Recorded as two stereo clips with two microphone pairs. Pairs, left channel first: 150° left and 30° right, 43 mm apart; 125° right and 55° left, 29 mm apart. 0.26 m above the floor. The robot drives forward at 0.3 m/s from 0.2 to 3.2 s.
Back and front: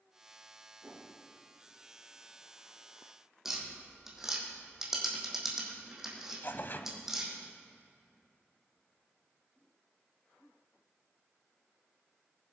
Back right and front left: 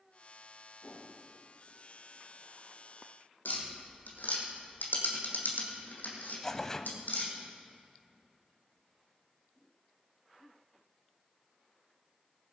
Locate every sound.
0.8 s a whoosh: 65° right, 4 m; by 1.1 s 70° right, 3.5 m
3.5 s tapping: 110° right, 3 m
6.4 s tearing paper: 170° left, 0.6 m